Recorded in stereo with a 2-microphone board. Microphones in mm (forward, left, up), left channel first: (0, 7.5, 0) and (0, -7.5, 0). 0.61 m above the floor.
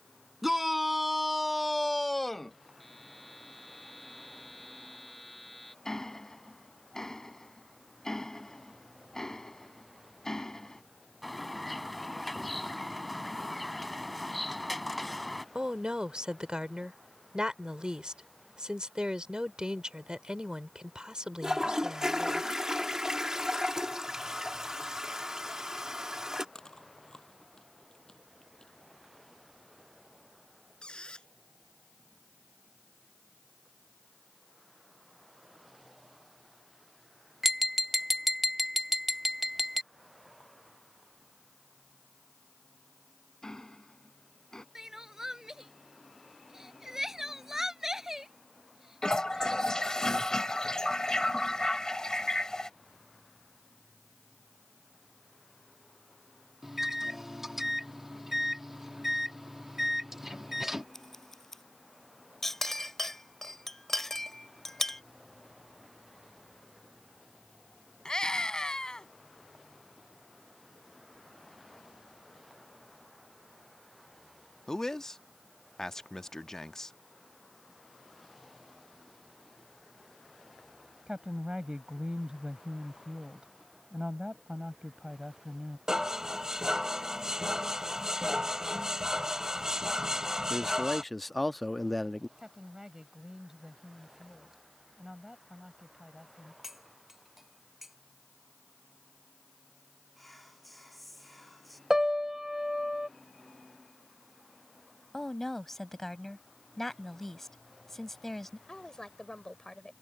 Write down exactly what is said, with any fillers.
Gol! "Oh no," said the gardener, "not in the least, since there is no danger that anyone can possibly understand the "Who is?" asked Mister Jenks. Captain Wragge gleaned the human field, and on that unoccupied afternoon... It is fallacious also in that... It... Captain Wragge gleaned the human field, and on that unoccupied afternoon... "Oh no," said the gardener, "not in the least, since there is..." I always like the rumble part of it.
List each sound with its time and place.
0.4 s a shout: 15° right (ahead or behind); by 2.6 s 10° left (ahead or behind)
2.8 s a buzzer: centre (ahead or behind)
5.8 s ticking: 25° left (ahead or behind)
11.2 s a bird: 5° right (ahead or behind)
15.6 s a woman speaking: 60° right (ahead or behind)
21.4 s a toilet flushing: 40° right (ahead or behind)
26.6 s chewing: 40° left (ahead or behind)
30.8 s a squeak: 90° left
37.4 s tapping: 10° right (ahead or behind)
43.4 s ticking: 45° left (ahead or behind)
44.8 s crying: 35° right (ahead or behind)
49.0 s a toilet flushing: 35° left (ahead or behind)
56.6 s a microwave: 15° right (ahead or behind)
60.9 s scissors: 20° left (ahead or behind)
62.4 s a clink: 25° left (ahead or behind)
68.0 s a scream: 55° left (ahead or behind)
74.7 s a man speaking: 35° left (ahead or behind)
81.1 s a woman speaking: 65° right (ahead or behind)
85.9 s dishes clattering: 35° right (ahead or behind)
90.5 s a man speaking: 10° left (ahead or behind)
92.4 s a woman speaking: 25° right (ahead or behind)
96.6 s cutlery clinking: 25° right (ahead or behind)
100.2 s whispering: centre (ahead or behind)
101.9 s a piano: 25° right (ahead or behind)
105.1 s a woman speaking: 15° left (ahead or behind)
108.7 s a woman speaking: 40° left (ahead or behind)